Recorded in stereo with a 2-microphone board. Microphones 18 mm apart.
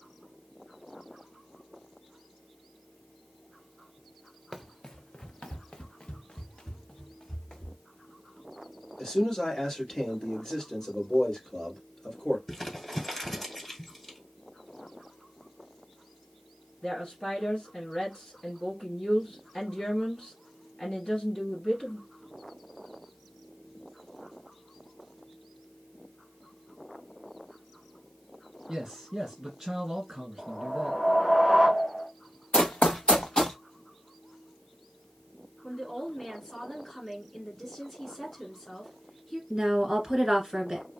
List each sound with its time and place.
4.5 s running footsteps: 20° left (ahead or behind), 0.6 m; by 7.8 s 50° left (ahead or behind), 1.7 m
9.0 s a man speaking: 35° left (ahead or behind), 1.9 m
12.5 s crumpling: 15° left (ahead or behind), 1.2 m
16.8 s a woman speaking: 50° left (ahead or behind), 1.8 m
28.7 s a man speaking: 30° right (ahead or behind), 1.6 m
30.4 s a whoosh: 15° right (ahead or behind), 0.8 m
32.5 s running footsteps: 85° left, 0.6 m; by 33.6 s 35° left (ahead or behind), 0.8 m
35.6 s a woman speaking: 20° left (ahead or behind), 1.6 m
39.5 s a woman speaking: 35° right (ahead or behind), 1.2 m